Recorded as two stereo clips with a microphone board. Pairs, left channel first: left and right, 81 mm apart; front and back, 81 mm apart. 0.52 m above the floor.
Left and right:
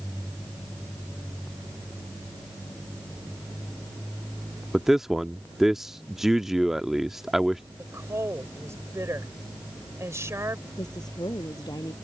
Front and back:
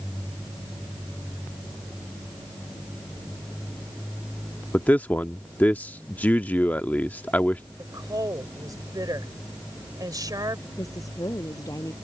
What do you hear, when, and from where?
4.7 s a man speaking: 15° right
7.8 s a woman speaking: 145° right
10.8 s a woman speaking: 50° left